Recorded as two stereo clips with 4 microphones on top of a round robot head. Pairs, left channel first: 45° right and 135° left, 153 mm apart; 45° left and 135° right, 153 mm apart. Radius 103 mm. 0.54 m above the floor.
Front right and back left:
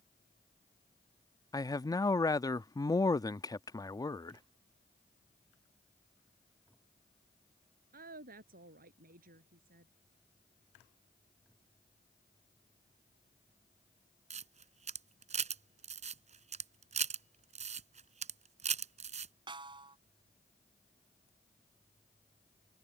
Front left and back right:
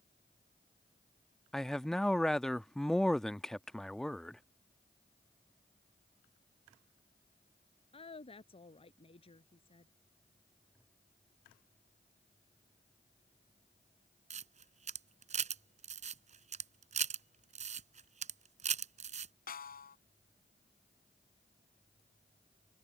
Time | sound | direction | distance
1.5 | a man speaking | 35° right | ?
7.9 | a woman speaking | 100° left | ?
14.3 | a camera shutter | straight behind | ?
19.5 | a snare drum | 70° left | ?